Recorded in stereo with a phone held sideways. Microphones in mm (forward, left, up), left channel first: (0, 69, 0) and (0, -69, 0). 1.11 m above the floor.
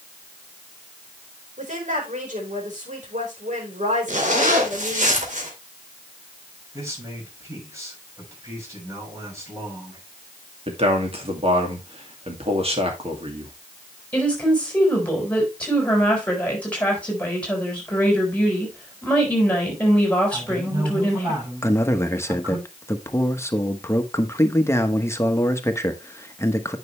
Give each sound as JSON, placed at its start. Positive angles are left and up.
{"t": 1.6, "sound": "a woman speaking", "side_deg": -65, "distance_m": 4.5}
{"t": 4.1, "sound": "a zipper", "side_deg": -65, "distance_m": 2.5}
{"t": 6.7, "sound": "a man speaking", "side_deg": -20, "distance_m": 6.0}
{"t": 10.7, "sound": "a man speaking", "side_deg": -45, "distance_m": 2.5}
{"t": 14.1, "sound": "a woman speaking", "side_deg": 10, "distance_m": 4.5}
{"t": 20.3, "sound": "a man speaking", "side_deg": -30, "distance_m": 7.5}
{"t": 21.6, "sound": "a man speaking", "side_deg": 20, "distance_m": 1.1}